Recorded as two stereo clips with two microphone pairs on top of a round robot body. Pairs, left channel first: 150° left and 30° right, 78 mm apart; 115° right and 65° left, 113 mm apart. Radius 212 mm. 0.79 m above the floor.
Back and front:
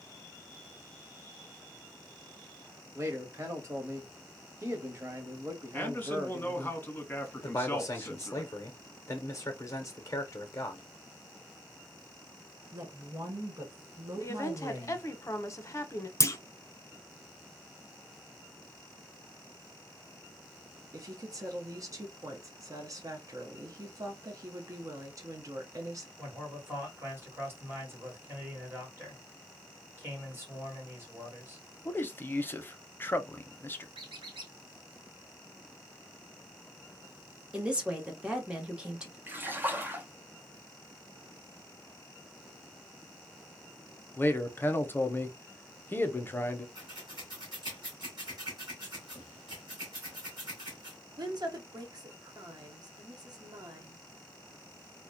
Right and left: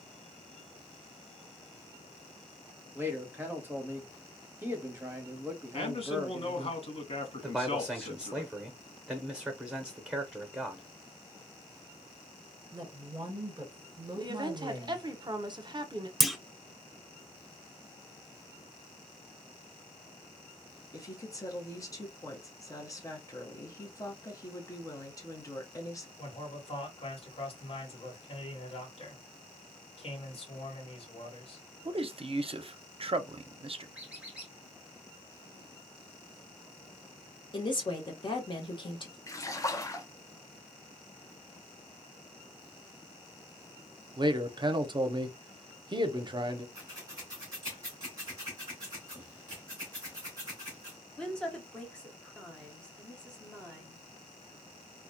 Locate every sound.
3.0 s a man speaking: 5° left, 1.2 m
5.7 s a man speaking: 140° right, 1.1 m
7.4 s a man speaking: 140° left, 0.8 m
12.7 s a woman speaking: 15° left, 1.2 m
14.2 s a woman speaking: 105° left, 0.7 m
16.2 s a clunk: 150° left, 0.6 m
20.9 s a woman speaking: 60° right, 0.9 m
26.2 s a man speaking: 85° right, 1.4 m
31.9 s a man speaking: 90° left, 0.6 m
34.0 s a squeak: 15° right, 0.6 m
37.5 s a woman speaking: 95° right, 1.2 m
39.3 s a splash: 70° right, 0.8 m
44.2 s a man speaking: 95° left, 0.7 m
46.8 s scissors: 5° left, 0.6 m
51.2 s a woman speaking: 35° right, 1.1 m